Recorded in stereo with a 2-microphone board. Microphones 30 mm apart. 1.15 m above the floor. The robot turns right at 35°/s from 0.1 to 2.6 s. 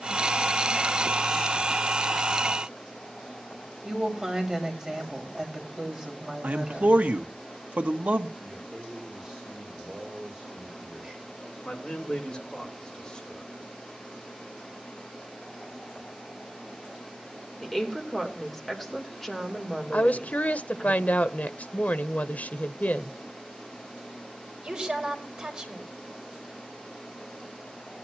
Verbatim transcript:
You will find an example at the close of my letter. I implore you, for the love... My landlady's clock is disturbed. The apricot makes excellent jam and marmalade. I was curious to find out next morning whether she had been. You shall not touch me.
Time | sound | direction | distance
3.8 | a woman speaking | 20° right (ahead or behind) | 5.5 m
6.4 | a man speaking | 70° right (ahead or behind) | 1.6 m
8.4 | a man speaking | 20° right (ahead or behind) | 4.5 m
11.6 | a man speaking | 20° left (ahead or behind) | 5.5 m
17.6 | a woman speaking | 5° left (ahead or behind) | 4 m
19.9 | a woman speaking | 65° left (ahead or behind) | 0.9 m
24.6 | a woman speaking | 35° right (ahead or behind) | 5.5 m